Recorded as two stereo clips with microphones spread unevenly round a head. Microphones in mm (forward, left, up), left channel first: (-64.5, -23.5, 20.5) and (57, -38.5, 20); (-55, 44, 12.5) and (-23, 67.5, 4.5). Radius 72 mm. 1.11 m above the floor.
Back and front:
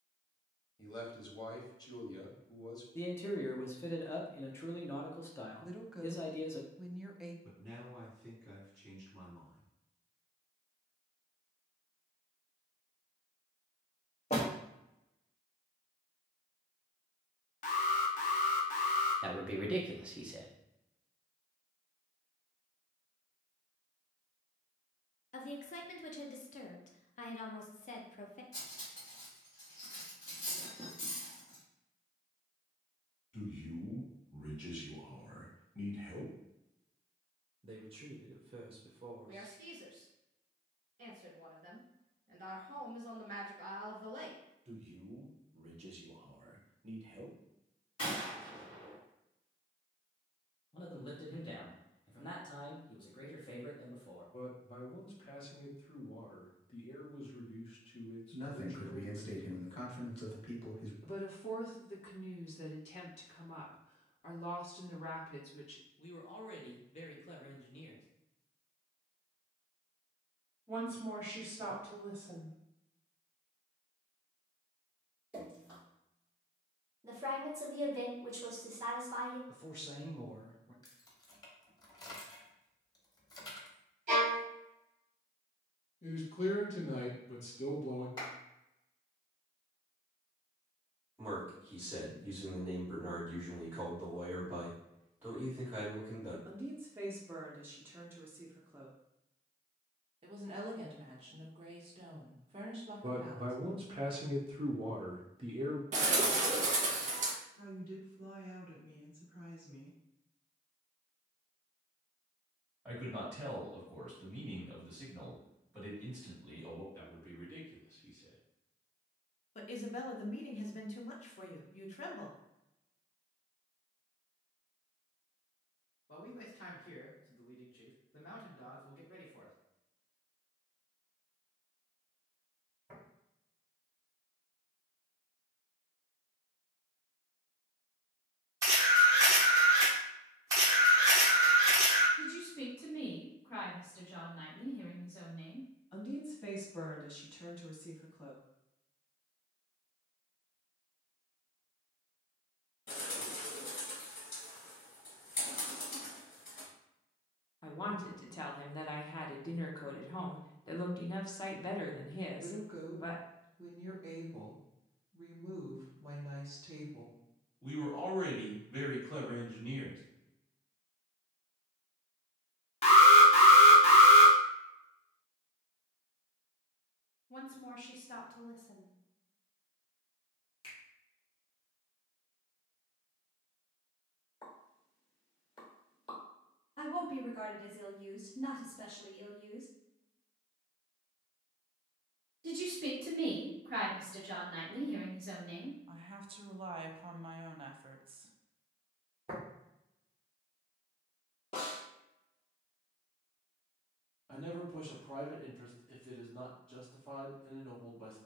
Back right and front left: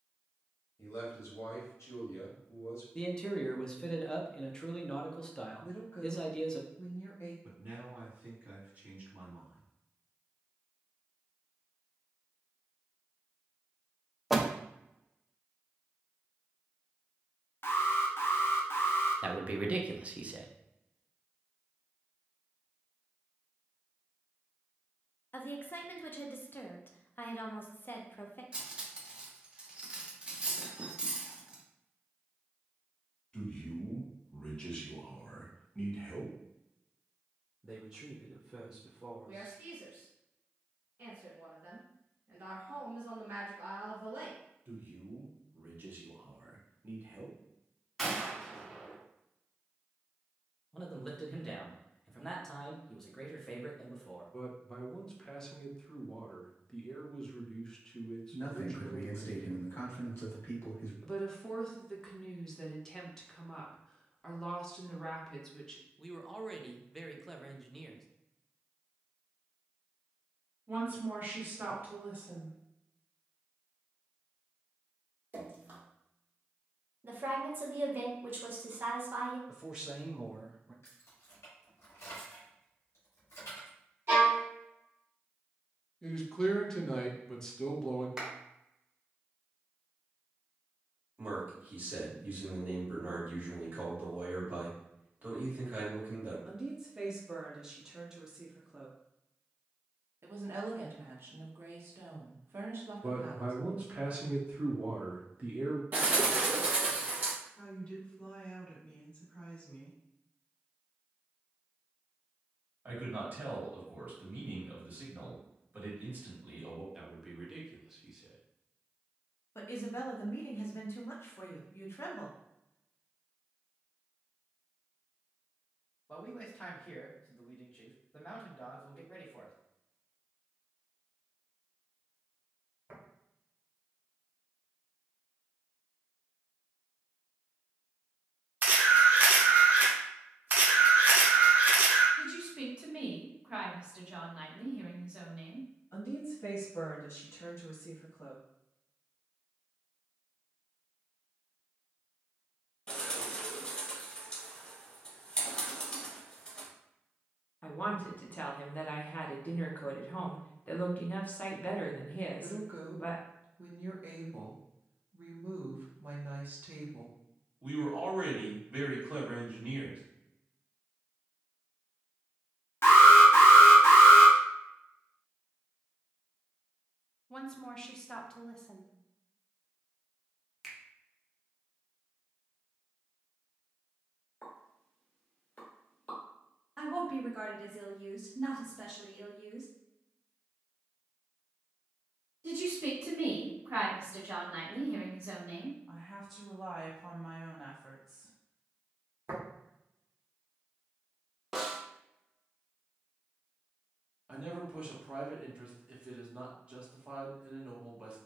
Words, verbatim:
He left his wife, Julia, who was The interior was fitted up in a truly nautical style. little His girl. ideas of When you're eight, But now I think I've changed my mind. That would be ridiculous, he said. Of the excitement which had disturbed, I had almost said profane. Do you, rich as you are, need help? They retreated at first before We are us. Caesars, answered one of them, and our home is on the magic isle of the lake. Do you, rich as you are, need help? One of them lifted him down, and from that time he was a greater favorite than before. But by once passing it through water, the air was reduced to its Nothing could original reinstate him in the confidence of the people his But a fourth of the canoes that attempt to come up are lost in the rapids, which We were already very clever engineers. Once more she stopped to listen. The fragments of the event which was to satisfy him. Before saying more, It is clearing tonight, but still blowing. Mark, he said, using the name Bernard usually called the lawyer by, don't you think I'm looking better? Undine's face burned as she turned to receive her cloak. It was an elegant mansion of grey stone, furnished like a But by palace. once passing it through water, the air How you did fly out at me and surprise me. I could not tell, of course, the meaning of the signal, but it instantly awoke. That would be ridiculous, he said. But Isabella, the meeting has been too much for you. You tremble. While we waste time here, said the leading chief, the mountain dogs will get ready for us. Did you speak to me? Cried Mister John Knightley, hearing his own name. Undine's face burned as she turned to receive her cloak. I wanted to tell him that I had a dinner coat at home that looked enough sight better than his, Little goat, but when you're able, remove my nice table. We were already very clever engineers. Once more she stopped to listen. I won't be regarded as ill-used, not especially ill-used. Did you speak to me? Cried Mister John Knightley, hearing his own name. I have to rely upon my own efforts. I never push a private interest if it is not justified and ennobled by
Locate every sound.
0.8 s a man speaking: 130° right, 0.9 m
3.0 s a man speaking: 150° left, 0.5 m
5.6 s a woman speaking: 95° right, 0.6 m
7.4 s a man speaking: 60° left, 1.8 m
14.3 s a door slam: 125° left, 0.6 m
17.6 s an alarm: 165° right, 0.5 m
19.2 s a man speaking: 75° left, 0.5 m
25.3 s a woman speaking: straight behind, 0.6 m
28.5 s cutlery clinking: 105° left, 0.9 m
33.3 s a man speaking: 150° left, 1.8 m
37.6 s a man speaking: 10° right, 0.6 m
39.3 s a woman speaking: 10° left, 1.5 m
44.6 s a man speaking: 25° left, 0.8 m
48.0 s a gunshot: 125° left, 1.4 m
50.7 s a man speaking: 130° left, 0.8 m
54.3 s a man speaking: 140° left, 0.9 m
58.3 s a man speaking: 150° right, 1.2 m
61.0 s a woman speaking: 135° left, 1.1 m
66.0 s a man speaking: 130° left, 0.7 m
70.7 s a woman speaking: 70° left, 1.7 m
75.3 s dripping: 75° left, 1.6 m
77.0 s a woman speaking: 60° left, 1.0 m
79.5 s a man speaking: 105° left, 1.5 m
80.8 s keys jangling: 125° right, 0.9 m
84.1 s a violin: 5° left, 1.6 m
86.0 s a man speaking: 140° left, 1.0 m
88.2 s a clap: 110° left, 1.4 m
91.2 s a man speaking: 65° left, 1.8 m
96.5 s a woman speaking: 40° left, 0.5 m
100.2 s a woman speaking: 45° left, 0.9 m
103.0 s a man speaking: 20° left, 0.6 m
105.9 s a bird: straight ahead, 1.1 m
107.6 s a woman speaking: 160° left, 1.7 m
112.8 s a man speaking: 75° left, 2.0 m
116.9 s a man speaking: 105° left, 1.2 m
119.5 s a woman speaking: 160° right, 0.7 m
126.1 s a man speaking: 165° left, 1.2 m
132.9 s tapping: 75° left, 2.0 m
138.6 s a camera shutter: 45° left, 0.8 m
142.2 s a woman speaking: 100° left, 1.2 m
145.9 s a woman speaking: 135° right, 1.3 m
152.9 s a bird: 155° left, 1.9 m
157.6 s a woman speaking: 170° right, 0.7 m
162.4 s a woman speaking: 60° left, 1.0 m
167.6 s a man speaking: 85° left, 1.8 m
172.8 s an alarm: 160° right, 0.9 m
177.3 s a woman speaking: 140° left, 0.8 m
180.6 s a finger snap: 125° left, 1.1 m
184.4 s a pop: 150° right, 1.0 m
186.8 s a woman speaking: 120° left, 1.0 m
192.4 s a woman speaking: 5° left, 1.4 m
195.9 s a woman speaking: 50° right, 0.5 m
199.3 s tapping: 50° left, 1.1 m
201.5 s a snare drum: 125° left, 1.0 m
204.3 s a man speaking: 90° left, 1.3 m